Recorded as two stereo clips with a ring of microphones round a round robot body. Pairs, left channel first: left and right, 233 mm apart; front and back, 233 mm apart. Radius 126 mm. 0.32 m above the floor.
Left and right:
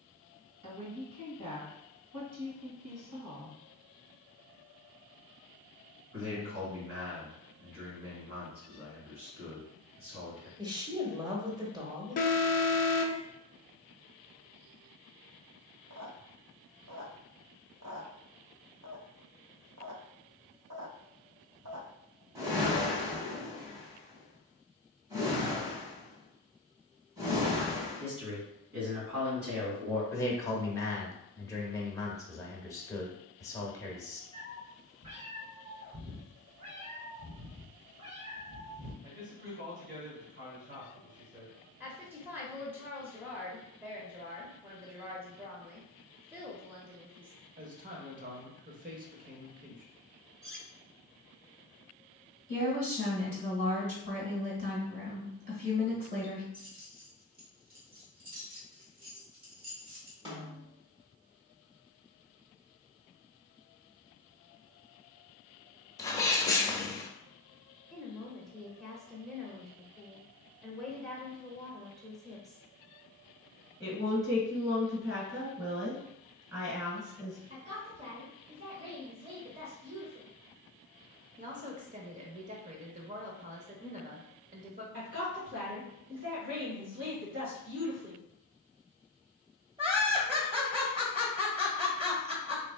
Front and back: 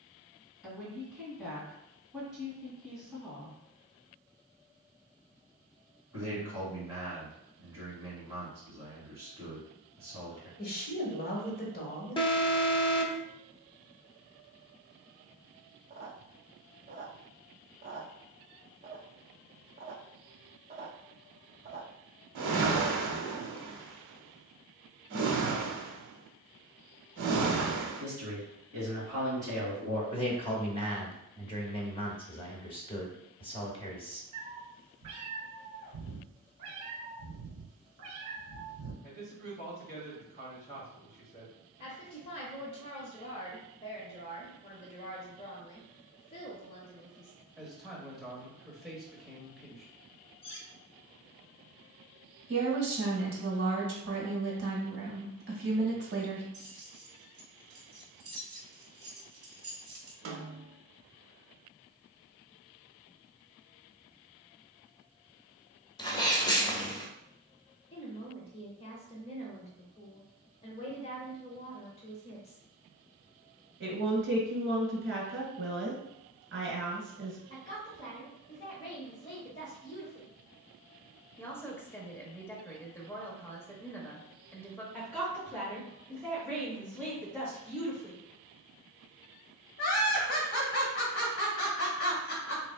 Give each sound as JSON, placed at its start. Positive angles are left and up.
{"t": 0.6, "sound": "a woman speaking", "azimuth_deg": -90, "distance_m": 2.5}
{"t": 6.1, "sound": "a man speaking", "azimuth_deg": -105, "distance_m": 2.0}
{"t": 10.6, "sound": "a woman speaking", "azimuth_deg": -25, "distance_m": 1.2}
{"t": 12.2, "sound": "an alarm", "azimuth_deg": 60, "distance_m": 0.7}
{"t": 15.9, "sound": "a squeak", "azimuth_deg": -115, "distance_m": 0.9}
{"t": 22.4, "sound": "a whoosh", "azimuth_deg": -165, "distance_m": 0.8}
{"t": 28.0, "sound": "a man speaking", "azimuth_deg": -105, "distance_m": 2.0}
{"t": 30.1, "sound": "a man speaking", "azimuth_deg": 30, "distance_m": 1.0}
{"t": 34.3, "sound": "a cat meowing", "azimuth_deg": -155, "distance_m": 1.1}
{"t": 39.0, "sound": "a man speaking", "azimuth_deg": -75, "distance_m": 2.0}
{"t": 41.8, "sound": "a woman speaking", "azimuth_deg": -20, "distance_m": 0.9}
{"t": 47.6, "sound": "a man speaking", "azimuth_deg": -95, "distance_m": 0.9}
{"t": 50.4, "sound": "cutlery clinking", "azimuth_deg": -15, "distance_m": 1.3}
{"t": 52.5, "sound": "a woman speaking", "azimuth_deg": -145, "distance_m": 1.7}
{"t": 56.5, "sound": "keys jangling", "azimuth_deg": -130, "distance_m": 1.2}
{"t": 60.2, "sound": "a snare drum", "azimuth_deg": -160, "distance_m": 0.9}
{"t": 66.0, "sound": "a sneeze", "azimuth_deg": 40, "distance_m": 0.9}
{"t": 67.9, "sound": "a woman speaking", "azimuth_deg": 5, "distance_m": 0.9}
{"t": 73.8, "sound": "a woman speaking", "azimuth_deg": -165, "distance_m": 1.9}
{"t": 77.5, "sound": "a woman speaking", "azimuth_deg": -55, "distance_m": 1.2}
{"t": 81.4, "sound": "a woman speaking", "azimuth_deg": -70, "distance_m": 0.9}
{"t": 84.9, "sound": "a woman speaking", "azimuth_deg": -85, "distance_m": 1.9}
{"t": 89.8, "sound": "laughter", "azimuth_deg": -35, "distance_m": 1.8}